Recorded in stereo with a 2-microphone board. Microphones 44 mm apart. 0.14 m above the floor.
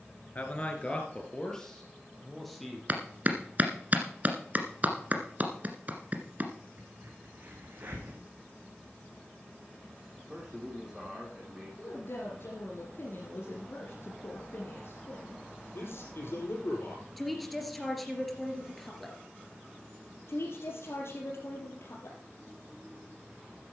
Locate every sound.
0.3 s a man speaking: 35° left (ahead or behind), 2.5 m; by 2.8 s centre (ahead or behind), 5 m
2.9 s a clap: 35° right (ahead or behind), 1.6 m
6.8 s a crack: 45° right (ahead or behind), 3.5 m
10.2 s a man speaking: 20° right (ahead or behind), 6.5 m
11.8 s a woman speaking: 60° left (ahead or behind), 3 m
15.7 s a man speaking: 65° left (ahead or behind), 5 m
17.2 s a woman speaking: 5° left (ahead or behind), 3 m
20.3 s a woman speaking: 65° left (ahead or behind), 2.5 m